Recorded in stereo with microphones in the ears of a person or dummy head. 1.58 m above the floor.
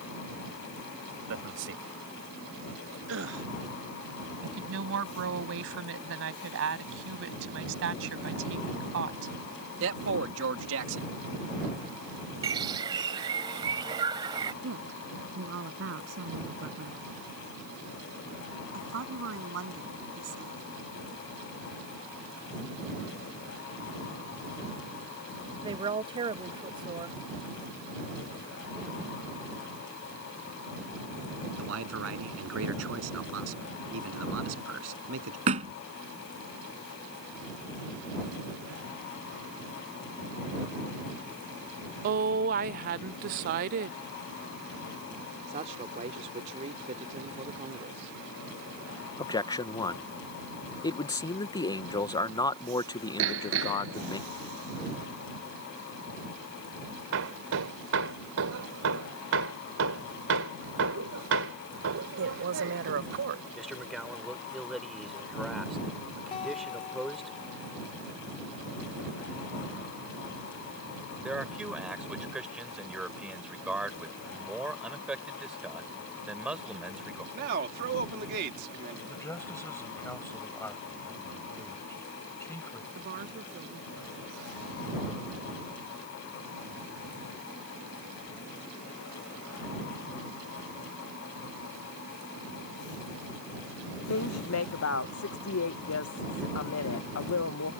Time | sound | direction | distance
1.3 | a man speaking | 70° right (ahead or behind) | ?
3.1 | a gasp | 75° right (ahead or behind) | ?
4.4 | a woman speaking | 75° right (ahead or behind) | ?
9.8 | a man speaking | 70° right (ahead or behind) | ?
12.4 | a bird | 25° right (ahead or behind) | ?
14.6 | a woman speaking | 80° right | ?
18.7 | a woman speaking | 85° right | ?
25.6 | a woman speaking | 30° right (ahead or behind) | ?
31.6 | a man speaking | 75° right (ahead or behind) | ?
35.5 | a thud | 40° right (ahead or behind) | ?
42.0 | a woman speaking | 50° right (ahead or behind) | ?
45.5 | a man speaking | 35° right (ahead or behind) | ?
49.2 | a man speaking | 20° left (ahead or behind) | ?
53.2 | hammering | 75° right (ahead or behind) | ?
57.1 | hammering | 80° right | ?
62.2 | a woman speaking | 65° right (ahead or behind) | ?
63.5 | a man speaking | centre (ahead or behind) | ?
66.3 | a guitar | 35° left (ahead or behind) | ?
71.2 | a man speaking | 10° right (ahead or behind) | ?
77.3 | a man speaking | 50° right (ahead or behind) | ?
79.1 | a man speaking | 10° left (ahead or behind) | ?
83.0 | a woman speaking | 55° right (ahead or behind) | ?
94.0 | a woman speaking | 85° left | ?